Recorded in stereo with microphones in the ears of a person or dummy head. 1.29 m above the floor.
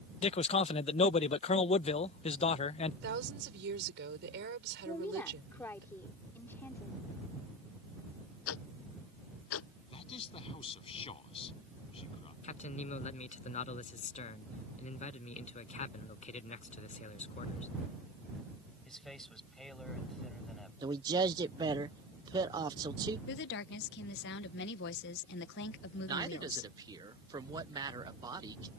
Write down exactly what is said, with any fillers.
Dick was confident that nobody but Colonel Woodville, his daughter, and... Thousands of years ago, the Arabs had a religion. Cried he, enchanted. That is the house of Shaws, she cried. Captain Nemo led me to the Nautilus's stern and invited me into a cabin located next to the sailors' quarters. His face was paler and thinner than ever. So we judged it better, put off till two... Through the darkness came the sound of many voices and the clank of moving Neither wheels. Does it appear from what matter a body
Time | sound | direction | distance
0.2 | a man speaking | 35° left (ahead or behind) | ?
3.0 | a woman speaking | 60° right (ahead or behind) | ?
4.8 | a woman speaking | 10° left (ahead or behind) | ?
8.5 | ticking | 75° left (ahead or behind) | ?
9.9 | a man speaking | 30° left (ahead or behind) | ?
12.4 | a man speaking | 35° left (ahead or behind) | ?
18.9 | a man speaking | 5° left (ahead or behind) | ?
20.8 | a man speaking | 20° right (ahead or behind) | ?
23.3 | a woman speaking | 65° left (ahead or behind) | ?
26.1 | a man speaking | 20° right (ahead or behind) | ?